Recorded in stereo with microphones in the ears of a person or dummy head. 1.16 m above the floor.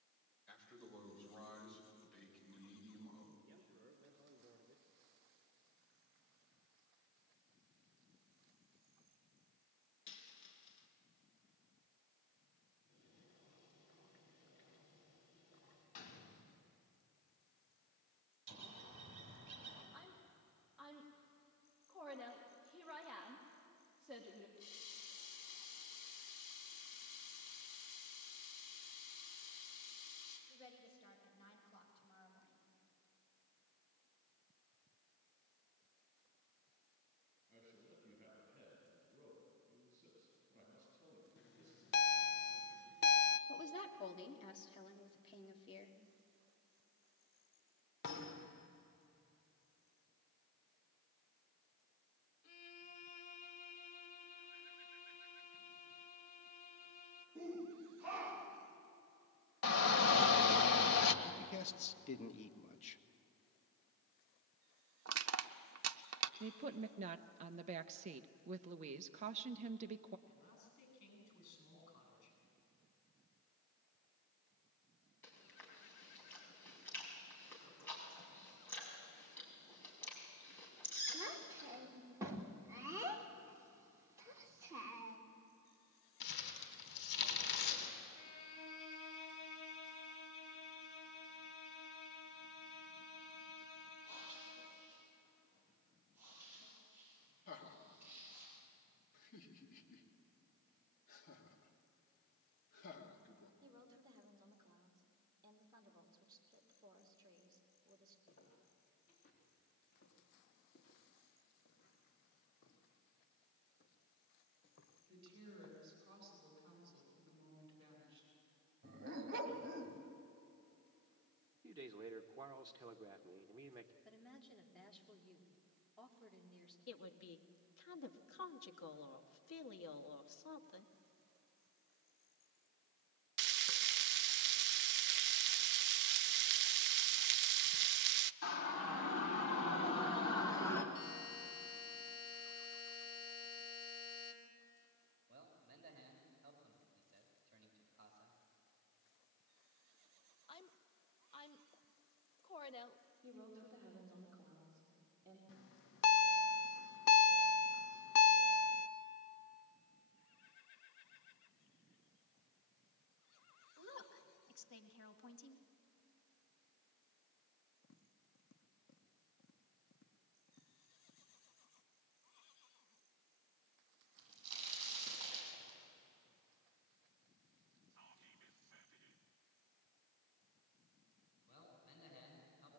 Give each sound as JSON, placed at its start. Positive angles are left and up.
{"t": 0.5, "sound": "a man speaking", "side_deg": 5, "distance_m": 5.5}
{"t": 3.4, "sound": "a man speaking", "side_deg": -55, "distance_m": 2.5}
{"t": 10.1, "sound": "a dropped coin", "side_deg": 35, "distance_m": 3.0}
{"t": 12.9, "sound": "boiling", "side_deg": 50, "distance_m": 6.5}
{"t": 15.9, "sound": "a gunshot", "side_deg": 45, "distance_m": 2.5}
{"t": 18.5, "sound": "a bird", "side_deg": -40, "distance_m": 6.0}
{"t": 19.9, "sound": "a woman speaking", "side_deg": -5, "distance_m": 2.0}
{"t": 24.6, "sound": "a running tap", "side_deg": 45, "distance_m": 5.5}
{"t": 30.5, "sound": "a woman speaking", "side_deg": 30, "distance_m": 6.5}
{"t": 37.5, "sound": "a man speaking", "side_deg": -40, "distance_m": 9.5}
{"t": 41.4, "sound": "a bell", "side_deg": 50, "distance_m": 0.8}
{"t": 43.5, "sound": "a woman speaking", "side_deg": 25, "distance_m": 1.9}
{"t": 48.0, "sound": "a thud", "side_deg": 60, "distance_m": 2.5}
{"t": 52.4, "sound": "a violin", "side_deg": 45, "distance_m": 1.2}
{"t": 57.4, "sound": "a shout", "side_deg": -10, "distance_m": 2.5}
{"t": 59.6, "sound": "a shout", "side_deg": 75, "distance_m": 1.8}
{"t": 61.2, "sound": "a man speaking", "side_deg": 35, "distance_m": 1.0}
{"t": 65.0, "sound": "crushing", "side_deg": -75, "distance_m": 0.8}
{"t": 66.4, "sound": "a woman speaking", "side_deg": -40, "distance_m": 0.6}
{"t": 70.3, "sound": "a man speaking", "side_deg": 55, "distance_m": 9.5}
{"t": 75.2, "sound": "chewing", "side_deg": 10, "distance_m": 5.0}
{"t": 81.1, "sound": "a child speaking", "side_deg": -20, "distance_m": 3.0}
{"t": 86.2, "sound": "crumpling", "side_deg": 65, "distance_m": 4.0}
{"t": 88.1, "sound": "a violin", "side_deg": 30, "distance_m": 5.0}
{"t": 94.0, "sound": "breathing", "side_deg": -15, "distance_m": 9.0}
{"t": 97.5, "sound": "laughter", "side_deg": 45, "distance_m": 2.0}
{"t": 103.6, "sound": "a woman speaking", "side_deg": -25, "distance_m": 3.0}
{"t": 108.3, "sound": "footsteps", "side_deg": 35, "distance_m": 6.5}
{"t": 115.1, "sound": "a woman speaking", "side_deg": -30, "distance_m": 10.0}
{"t": 118.8, "sound": "a dog barking", "side_deg": -55, "distance_m": 2.0}
{"t": 121.6, "sound": "a man speaking", "side_deg": -15, "distance_m": 0.7}
{"t": 124.0, "sound": "a woman speaking", "side_deg": 0, "distance_m": 2.5}
{"t": 126.9, "sound": "a woman speaking", "side_deg": 80, "distance_m": 1.4}
{"t": 133.4, "sound": "frying", "side_deg": -55, "distance_m": 0.5}
{"t": 138.4, "sound": "a siren", "side_deg": 50, "distance_m": 4.0}
{"t": 140.9, "sound": "a buzzer", "side_deg": 30, "distance_m": 3.0}
{"t": 145.3, "sound": "a man speaking", "side_deg": -45, "distance_m": 3.0}
{"t": 150.5, "sound": "a woman speaking", "side_deg": 25, "distance_m": 0.6}
{"t": 153.2, "sound": "a woman speaking", "side_deg": -20, "distance_m": 4.0}
{"t": 155.5, "sound": "a bell", "side_deg": 70, "distance_m": 0.8}
{"t": 163.8, "sound": "a woman speaking", "side_deg": 70, "distance_m": 1.6}
{"t": 167.8, "sound": "tapping", "side_deg": 70, "distance_m": 1.0}
{"t": 174.2, "sound": "a crack", "side_deg": -40, "distance_m": 7.5}
{"t": 177.9, "sound": "whispering", "side_deg": -60, "distance_m": 0.6}
{"t": 181.5, "sound": "a man speaking", "side_deg": 50, "distance_m": 8.5}